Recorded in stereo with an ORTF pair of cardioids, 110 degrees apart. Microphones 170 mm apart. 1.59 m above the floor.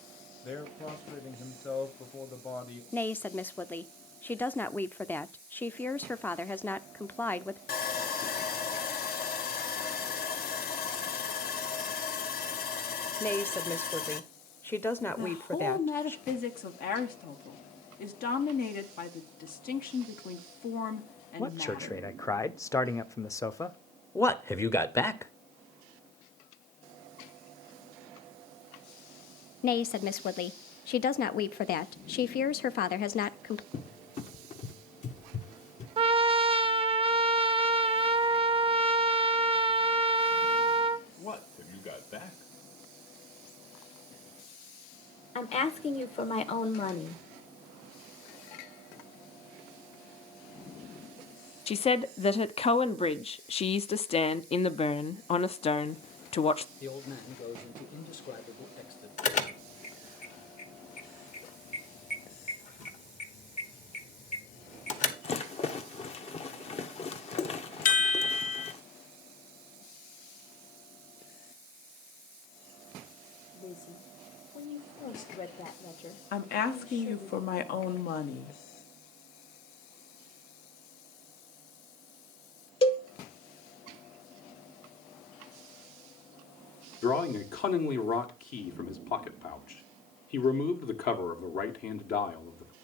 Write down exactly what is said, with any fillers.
They are prostrating himself before the body. Nay, said Miss Woodley, she does not weep for that. She fears her father has not complied with... Nay, said Miss Woodley, she does not the weep for that. The whole metaphysics of Aristotle is dominated by the distinction between form and what matter. Church rate? I cried, starting up from the sofa. What have you got back? Nay, said Miss Woodley, she does not weep for that. She fears her father has not compl- What have you got back? I'm asking you for my own money. She said that at Cowan Bridge she used to stand in the burn on a stone to watch. The old man goes into indescribable ecstasy. Lizzie, when you first read that letter, I'm asking you for my own money. Drawing a cunningly wrought key from his pocket pouch, he removed the cover of the right-hand dial of the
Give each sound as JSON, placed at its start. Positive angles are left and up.
{"t": 0.4, "sound": "a man speaking", "azimuth_deg": 20, "distance_m": 1.0}
{"t": 2.9, "sound": "a woman speaking", "azimuth_deg": 10, "distance_m": 0.5}
{"t": 7.7, "sound": "sawing", "azimuth_deg": 60, "distance_m": 1.3}
{"t": 13.2, "sound": "a woman speaking", "azimuth_deg": 10, "distance_m": 0.7}
{"t": 15.2, "sound": "a woman speaking", "azimuth_deg": 60, "distance_m": 1.0}
{"t": 21.4, "sound": "a man speaking", "azimuth_deg": 20, "distance_m": 0.7}
{"t": 24.1, "sound": "a man speaking", "azimuth_deg": 15, "distance_m": 0.8}
{"t": 29.6, "sound": "a woman speaking", "azimuth_deg": 65, "distance_m": 0.6}
{"t": 33.7, "sound": "a cupboard door", "azimuth_deg": 45, "distance_m": 1.2}
{"t": 36.0, "sound": "a trumpet", "azimuth_deg": -35, "distance_m": 0.5}
{"t": 41.2, "sound": "a man speaking", "azimuth_deg": 40, "distance_m": 1.4}
{"t": 45.4, "sound": "a woman speaking", "azimuth_deg": 40, "distance_m": 1.3}
{"t": 51.7, "sound": "a woman speaking", "azimuth_deg": 35, "distance_m": 0.5}
{"t": 56.8, "sound": "a man speaking", "azimuth_deg": 55, "distance_m": 1.8}
{"t": 59.2, "sound": "an alarm", "azimuth_deg": 45, "distance_m": 1.6}
{"t": 65.2, "sound": "a rattle", "azimuth_deg": 40, "distance_m": 1.0}
{"t": 67.8, "sound": "a chime", "azimuth_deg": 50, "distance_m": 0.6}
{"t": 73.5, "sound": "a woman speaking", "azimuth_deg": 45, "distance_m": 1.5}
{"t": 76.3, "sound": "a woman speaking", "azimuth_deg": 65, "distance_m": 1.2}
{"t": 82.8, "sound": "a cowbell", "azimuth_deg": 35, "distance_m": 2.0}
{"t": 87.0, "sound": "a man speaking", "azimuth_deg": 60, "distance_m": 1.7}